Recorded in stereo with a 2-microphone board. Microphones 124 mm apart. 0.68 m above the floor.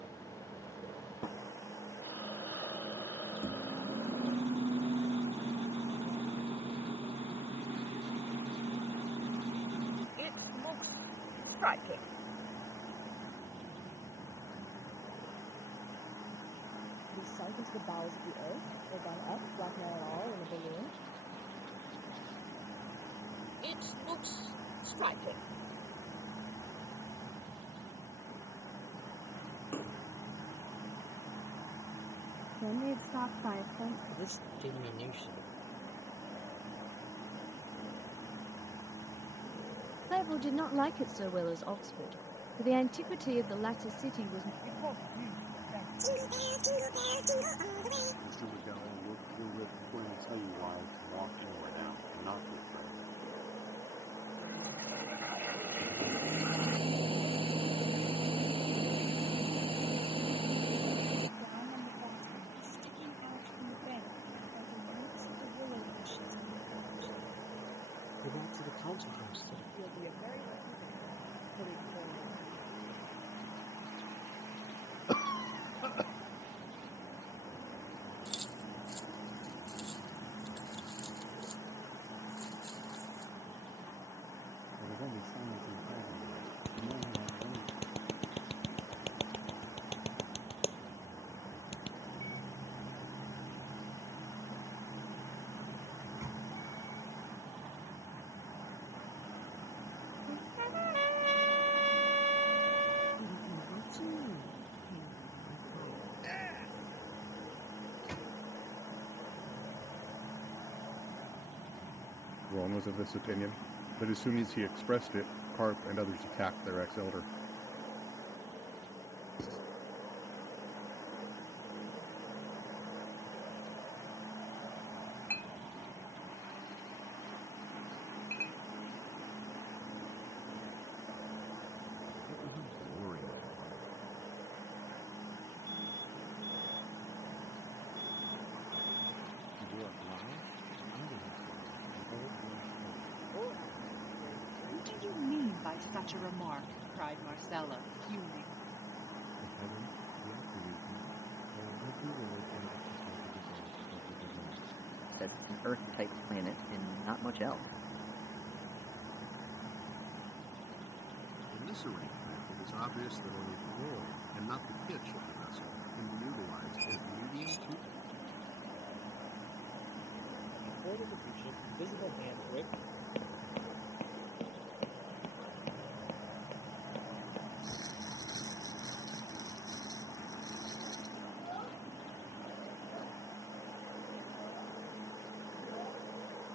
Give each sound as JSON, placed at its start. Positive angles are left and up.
{"t": 2.0, "sound": "a hiss", "side_deg": 15}
{"t": 3.4, "sound": "a microwave", "side_deg": -55}
{"t": 10.2, "sound": "a woman speaking", "side_deg": -15}
{"t": 17.1, "sound": "a woman speaking", "side_deg": 35}
{"t": 23.6, "sound": "a woman speaking", "side_deg": -55}
{"t": 29.7, "sound": "a splash", "side_deg": 20}
{"t": 32.6, "sound": "a woman speaking", "side_deg": -20}
{"t": 34.1, "sound": "a man speaking", "side_deg": 65}
{"t": 40.1, "sound": "a woman speaking", "side_deg": 5}
{"t": 44.6, "sound": "a woman speaking", "side_deg": -15}
{"t": 46.0, "sound": "singing", "side_deg": -65}
{"t": 48.2, "sound": "a man speaking", "side_deg": 35}
{"t": 49.8, "sound": "a man speaking", "side_deg": -50}
{"t": 54.4, "sound": "a toilet flushing", "side_deg": -20}
{"t": 55.8, "sound": "a hair dryer", "side_deg": -50}
{"t": 61.4, "sound": "a woman speaking", "side_deg": -60}
{"t": 68.2, "sound": "a man speaking", "side_deg": 50}
{"t": 69.7, "sound": "a woman speaking", "side_deg": 25}
{"t": 75.1, "sound": "a cough", "side_deg": 35}
{"t": 78.2, "sound": "keys jangling", "side_deg": 5}
{"t": 84.8, "sound": "a man speaking", "side_deg": -25}
{"t": 86.7, "sound": "a clap", "side_deg": 55}
{"t": 92.0, "sound": "a microwave", "side_deg": 30}
{"t": 96.2, "sound": "a microwave", "side_deg": -25}
{"t": 100.3, "sound": "a trumpet", "side_deg": -70}
{"t": 103.2, "sound": "a woman speaking", "side_deg": 55}
{"t": 106.1, "sound": "a shout", "side_deg": 5}
{"t": 107.8, "sound": "a microwave", "side_deg": 0}
{"t": 112.5, "sound": "a man speaking", "side_deg": 5}
{"t": 119.4, "sound": "writing", "side_deg": 5}
{"t": 125.3, "sound": "a clink", "side_deg": 20}
{"t": 132.3, "sound": "a man speaking", "side_deg": 15}
{"t": 135.7, "sound": "an alarm", "side_deg": -30}
{"t": 139.6, "sound": "a man speaking", "side_deg": 20}
{"t": 143.3, "sound": "a woman speaking", "side_deg": 20}
{"t": 144.7, "sound": "a woman speaking", "side_deg": -5}
{"t": 149.4, "sound": "a man speaking", "side_deg": -15}
{"t": 155.1, "sound": "a man speaking", "side_deg": 10}
{"t": 161.5, "sound": "a man speaking", "side_deg": 0}
{"t": 166.8, "sound": "a squeak", "side_deg": -55}
{"t": 170.5, "sound": "a man speaking", "side_deg": 85}
{"t": 172.7, "sound": "running footsteps", "side_deg": 70}
{"t": 177.6, "sound": "crumpling", "side_deg": 30}
{"t": 181.3, "sound": "a child speaking", "side_deg": 50}